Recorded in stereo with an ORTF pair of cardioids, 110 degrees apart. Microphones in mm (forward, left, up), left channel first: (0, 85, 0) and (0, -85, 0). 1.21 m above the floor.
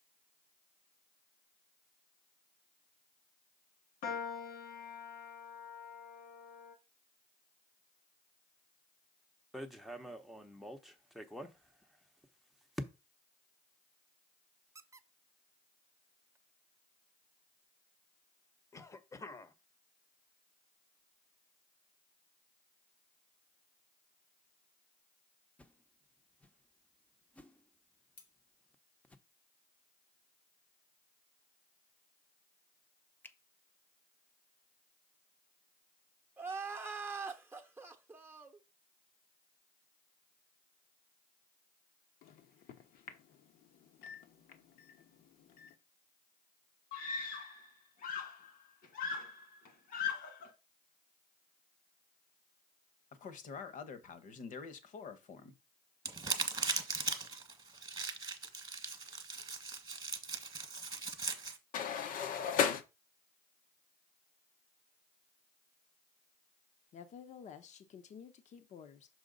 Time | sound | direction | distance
4.0 | a piano | 65° left | 1.5 m
9.5 | hammering | straight ahead | 0.8 m
14.8 | a squeak | 20° right | 0.6 m
18.7 | a cough | 20° left | 0.9 m
25.6 | a whoosh | 10° left | 0.8 m
28.2 | cutlery clinking | 65° left | 1.5 m
33.2 | a finger snap | 15° left | 0.7 m
36.4 | crying | 15° right | 0.9 m
42.2 | a microwave | 70° left | 1.1 m
46.9 | a scream | 70° left | 1.7 m
53.1 | a man speaking | 55° left | 1.2 m
56.0 | crumpling | 25° right | 1.3 m
61.7 | a sliding door | 65° left | 0.9 m
66.9 | a woman speaking | 50° left | 0.8 m